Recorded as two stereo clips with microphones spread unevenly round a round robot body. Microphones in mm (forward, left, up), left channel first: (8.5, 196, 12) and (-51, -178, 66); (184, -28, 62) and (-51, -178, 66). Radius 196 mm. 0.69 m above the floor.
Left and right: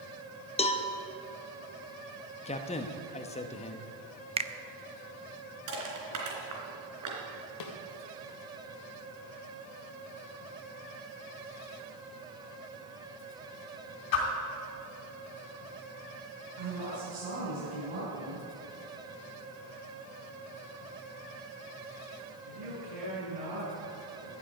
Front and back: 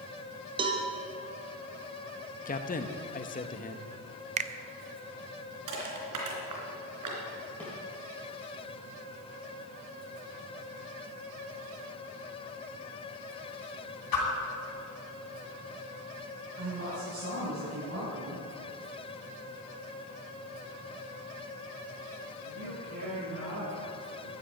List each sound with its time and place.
0.6 s a cowbell: 145° left, 1.0 m
2.5 s a man speaking: 45° left, 1.0 m
4.4 s a finger snap: 175° right, 0.5 m
5.7 s crushing: 140° right, 3.5 m
7.6 s a snare drum: 120° left, 1.4 m
14.1 s a whoosh: 60° left, 3 m
16.6 s a woman speaking: 105° right, 6 m
22.4 s a man speaking: 115° right, 7 m